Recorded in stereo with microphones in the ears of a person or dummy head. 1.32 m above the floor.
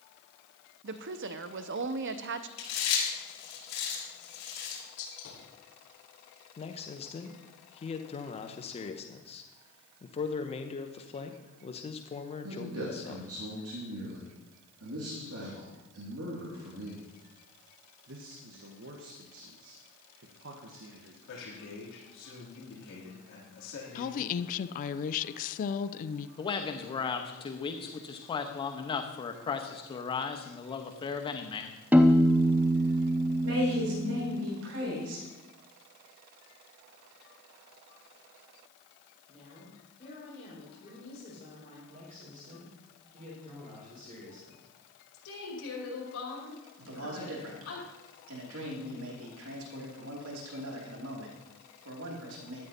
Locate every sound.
0.8 s a woman speaking: 60° right (ahead or behind), 0.7 m
2.6 s chewing: 85° left, 5 m
5.0 s a gunshot: 70° left (ahead or behind), 3.5 m
6.6 s a man speaking: 25° left (ahead or behind), 0.9 m
12.4 s a man speaking: 80° right, 2.5 m
18.1 s a man speaking: 65° right (ahead or behind), 1.2 m
21.3 s a man speaking: 65° left (ahead or behind), 3 m
23.9 s a woman speaking: 45° left (ahead or behind), 0.5 m
26.4 s a man speaking: 30° left (ahead or behind), 1.1 m
31.9 s a piano: 10° right (ahead or behind), 0.5 m
33.4 s a woman speaking: 75° right (ahead or behind), 6.5 m
39.3 s a woman speaking: 35° left (ahead or behind), 5 m
41.9 s a man speaking: 40° right (ahead or behind), 5 m
45.1 s a woman speaking: 85° left, 5.5 m
46.8 s a man speaking: 80° right, 3 m